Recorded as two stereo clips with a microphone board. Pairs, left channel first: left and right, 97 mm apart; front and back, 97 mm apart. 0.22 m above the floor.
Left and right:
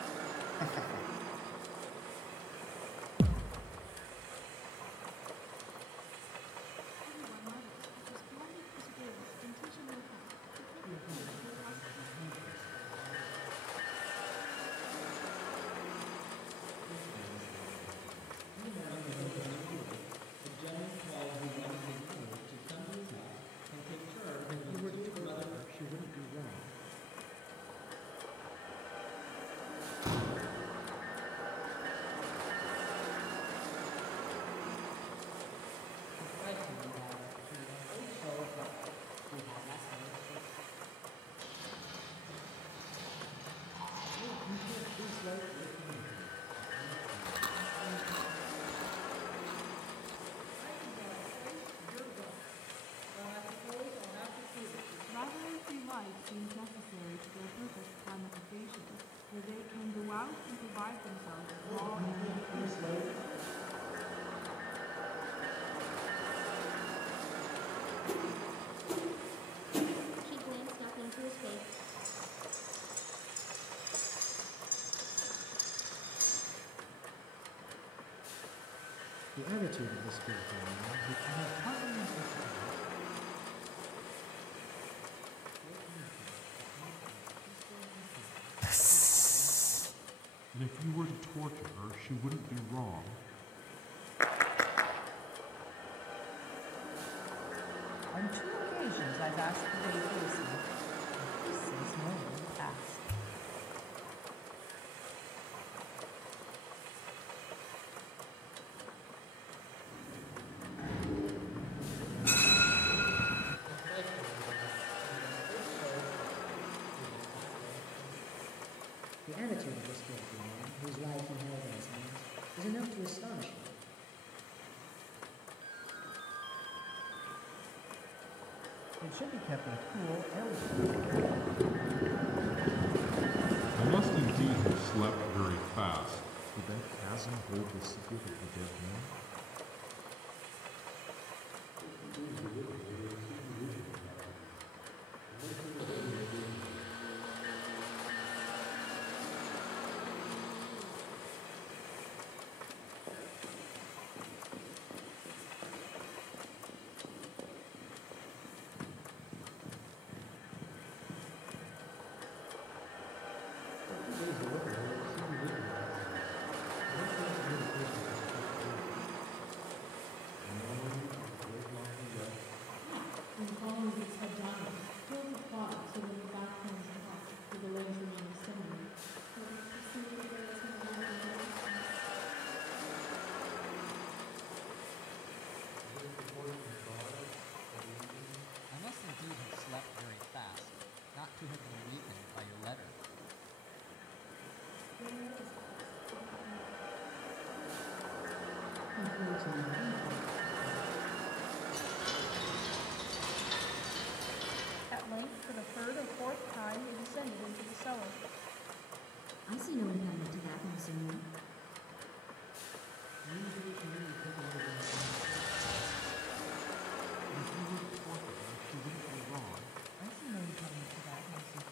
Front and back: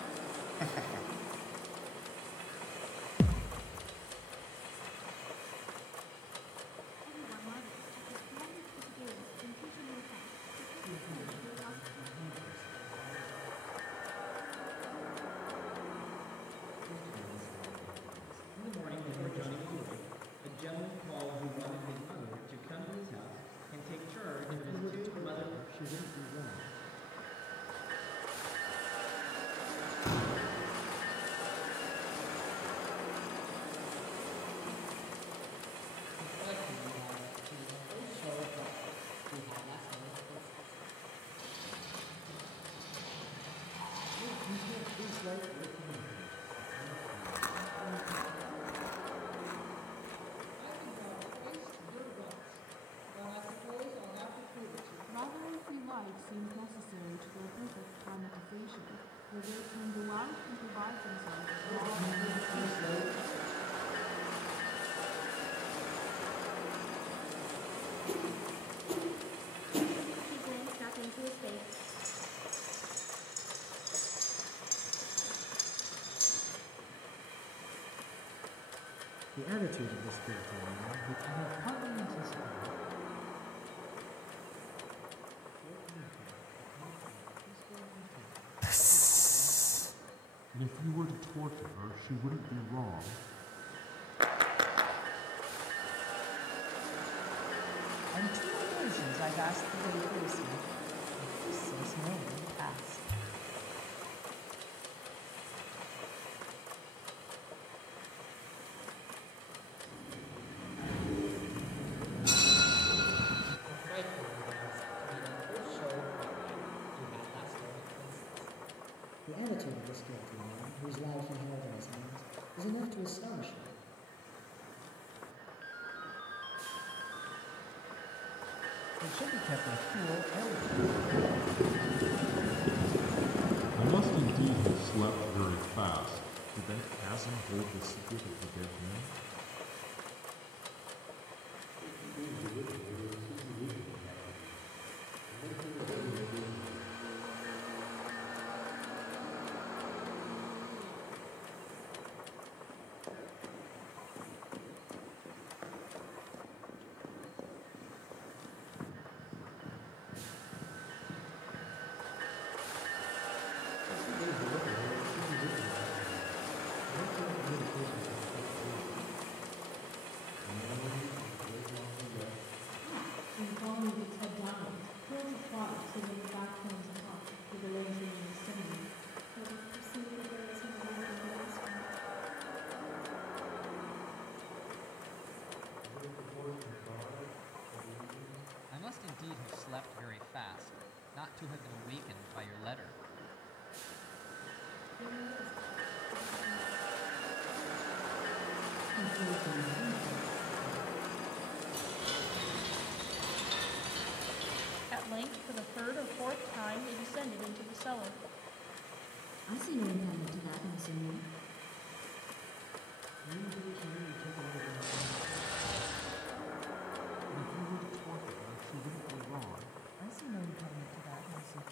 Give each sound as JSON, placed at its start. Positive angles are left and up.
{"t": 0.6, "sound": "laughter", "azimuth_deg": 70, "distance_m": 1.6}
{"t": 3.2, "sound": "a thud", "azimuth_deg": -75, "distance_m": 1.2}
{"t": 7.0, "sound": "a woman speaking", "azimuth_deg": -70, "distance_m": 2.0}
{"t": 10.8, "sound": "a woman speaking", "azimuth_deg": 170, "distance_m": 7.0}
{"t": 16.9, "sound": "a man speaking", "azimuth_deg": -135, "distance_m": 7.0}
{"t": 18.6, "sound": "a man speaking", "azimuth_deg": 75, "distance_m": 4.5}
{"t": 24.4, "sound": "a man speaking", "azimuth_deg": -10, "distance_m": 3.0}
{"t": 30.0, "sound": "a door slam", "azimuth_deg": -50, "distance_m": 2.0}
{"t": 36.2, "sound": "a man speaking", "azimuth_deg": 165, "distance_m": 8.0}
{"t": 41.4, "sound": "dripping", "azimuth_deg": -20, "distance_m": 10.0}
{"t": 44.2, "sound": "a man speaking", "azimuth_deg": 125, "distance_m": 4.5}
{"t": 45.5, "sound": "a man speaking", "azimuth_deg": -110, "distance_m": 7.5}
{"t": 47.2, "sound": "chewing", "azimuth_deg": -65, "distance_m": 1.4}
{"t": 50.6, "sound": "a woman speaking", "azimuth_deg": -165, "distance_m": 4.5}
{"t": 55.1, "sound": "a woman speaking", "azimuth_deg": 160, "distance_m": 1.9}
{"t": 61.6, "sound": "a man speaking", "azimuth_deg": -30, "distance_m": 9.0}
{"t": 68.1, "sound": "a whoosh", "azimuth_deg": 180, "distance_m": 8.5}
{"t": 70.2, "sound": "a woman speaking", "azimuth_deg": -70, "distance_m": 3.0}
{"t": 71.7, "sound": "cutlery clinking", "azimuth_deg": -125, "distance_m": 8.0}
{"t": 73.9, "sound": "cutlery clinking", "azimuth_deg": -20, "distance_m": 6.0}
{"t": 79.4, "sound": "a man speaking", "azimuth_deg": -115, "distance_m": 2.0}
{"t": 81.2, "sound": "a man speaking", "azimuth_deg": 30, "distance_m": 1.8}
{"t": 85.6, "sound": "a man speaking", "azimuth_deg": -80, "distance_m": 3.5}
{"t": 88.6, "sound": "a hiss", "azimuth_deg": 45, "distance_m": 0.8}
{"t": 90.5, "sound": "a man speaking", "azimuth_deg": 175, "distance_m": 1.4}
{"t": 94.2, "sound": "a clap", "azimuth_deg": 150, "distance_m": 2.5}
{"t": 98.1, "sound": "a woman speaking", "azimuth_deg": 145, "distance_m": 1.8}
{"t": 103.1, "sound": "a pop", "azimuth_deg": 155, "distance_m": 0.5}
{"t": 109.9, "sound": "a sliding door", "azimuth_deg": 20, "distance_m": 10.0}
{"t": 112.2, "sound": "a bell", "azimuth_deg": 155, "distance_m": 0.8}
{"t": 113.7, "sound": "a man speaking", "azimuth_deg": 90, "distance_m": 6.5}
{"t": 119.3, "sound": "a man speaking", "azimuth_deg": -10, "distance_m": 4.0}
{"t": 125.6, "sound": "a ringtone", "azimuth_deg": -75, "distance_m": 2.5}
{"t": 129.0, "sound": "a man speaking", "azimuth_deg": -120, "distance_m": 1.3}
{"t": 130.6, "sound": "boiling", "azimuth_deg": -165, "distance_m": 2.0}
{"t": 133.8, "sound": "a man speaking", "azimuth_deg": 10, "distance_m": 1.6}
{"t": 136.6, "sound": "a man speaking", "azimuth_deg": -130, "distance_m": 2.0}
{"t": 141.8, "sound": "a man speaking", "azimuth_deg": 75, "distance_m": 7.0}
{"t": 145.8, "sound": "a blender", "azimuth_deg": 120, "distance_m": 2.0}
{"t": 152.7, "sound": "running footsteps", "azimuth_deg": -90, "distance_m": 8.0}
{"t": 158.8, "sound": "tapping", "azimuth_deg": 25, "distance_m": 5.0}
{"t": 163.9, "sound": "a man speaking", "azimuth_deg": 50, "distance_m": 4.5}
{"t": 170.4, "sound": "a man speaking", "azimuth_deg": 0, "distance_m": 7.0}
{"t": 172.7, "sound": "a woman speaking", "azimuth_deg": -50, "distance_m": 5.5}
{"t": 179.3, "sound": "a woman speaking", "azimuth_deg": 125, "distance_m": 4.0}
{"t": 185.8, "sound": "a man speaking", "azimuth_deg": 0, "distance_m": 8.5}
{"t": 188.7, "sound": "a man speaking", "azimuth_deg": 100, "distance_m": 1.3}
{"t": 195.0, "sound": "a woman speaking", "azimuth_deg": 150, "distance_m": 6.0}
{"t": 199.0, "sound": "a woman speaking", "azimuth_deg": -60, "distance_m": 4.0}
{"t": 201.7, "sound": "a chime", "azimuth_deg": 175, "distance_m": 6.0}
{"t": 204.9, "sound": "a woman speaking", "azimuth_deg": 85, "distance_m": 1.5}
{"t": 209.5, "sound": "a woman speaking", "azimuth_deg": 40, "distance_m": 2.5}
{"t": 213.2, "sound": "a man speaking", "azimuth_deg": 20, "distance_m": 3.5}
{"t": 214.8, "sound": "crumpling", "azimuth_deg": -40, "distance_m": 9.5}
{"t": 217.3, "sound": "a man speaking", "azimuth_deg": -160, "distance_m": 1.6}
{"t": 220.0, "sound": "a woman speaking", "azimuth_deg": 20, "distance_m": 1.2}